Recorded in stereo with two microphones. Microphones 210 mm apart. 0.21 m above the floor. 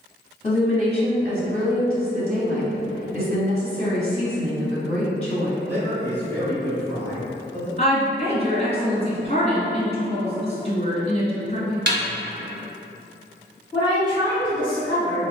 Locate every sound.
0.4 s a woman speaking: 30° left (ahead or behind), 1.3 m
5.6 s a man speaking: 10° left (ahead or behind), 1.6 m
7.8 s a woman speaking: 35° left (ahead or behind), 1.7 m
11.9 s a snare drum: 70° right (ahead or behind), 0.8 m
13.7 s a woman speaking: 25° left (ahead or behind), 1.7 m